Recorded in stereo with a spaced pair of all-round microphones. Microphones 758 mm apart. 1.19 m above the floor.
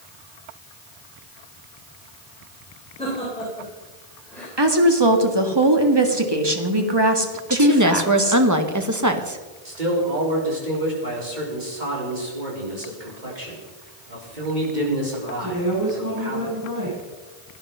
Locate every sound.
3.0 s laughter: 10° left (ahead or behind), 4.5 m; by 4.5 s centre (ahead or behind), 3.5 m
4.6 s a woman speaking: 35° right (ahead or behind), 1.8 m
7.5 s a woman speaking: 25° right (ahead or behind), 1.5 m
9.7 s a man speaking: 80° right, 4.5 m
15.4 s a woman speaking: 20° right (ahead or behind), 9 m